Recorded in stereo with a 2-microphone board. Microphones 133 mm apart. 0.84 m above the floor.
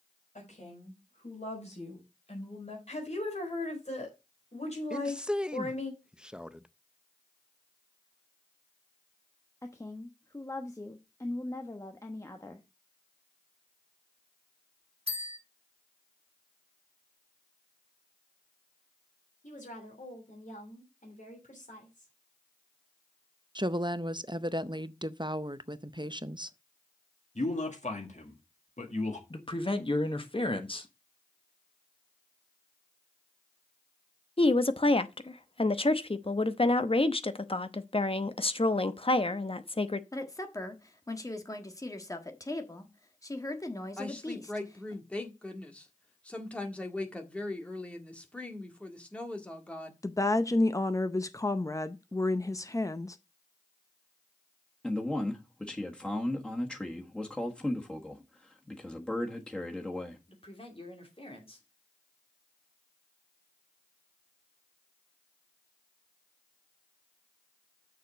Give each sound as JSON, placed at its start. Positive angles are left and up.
{"t": 0.3, "sound": "a woman speaking", "side_deg": 65, "distance_m": 5.5}
{"t": 2.9, "sound": "a woman speaking", "side_deg": 55, "distance_m": 4.0}
{"t": 4.9, "sound": "a man speaking", "side_deg": -5, "distance_m": 0.5}
{"t": 9.6, "sound": "a woman speaking", "side_deg": 25, "distance_m": 0.9}
{"t": 15.1, "sound": "a bell", "side_deg": -45, "distance_m": 2.0}
{"t": 19.4, "sound": "a woman speaking", "side_deg": 75, "distance_m": 3.0}
{"t": 23.6, "sound": "a woman speaking", "side_deg": -35, "distance_m": 0.5}
{"t": 27.4, "sound": "a man speaking", "side_deg": 65, "distance_m": 1.7}
{"t": 29.3, "sound": "a man speaking", "side_deg": 40, "distance_m": 1.2}
{"t": 34.4, "sound": "a woman speaking", "side_deg": 45, "distance_m": 0.8}
{"t": 40.1, "sound": "a woman speaking", "side_deg": 25, "distance_m": 1.3}
{"t": 44.0, "sound": "a woman speaking", "side_deg": 10, "distance_m": 1.6}
{"t": 50.0, "sound": "a woman speaking", "side_deg": 25, "distance_m": 0.6}
{"t": 54.8, "sound": "a man speaking", "side_deg": 5, "distance_m": 1.3}
{"t": 60.3, "sound": "a man speaking", "side_deg": 45, "distance_m": 3.0}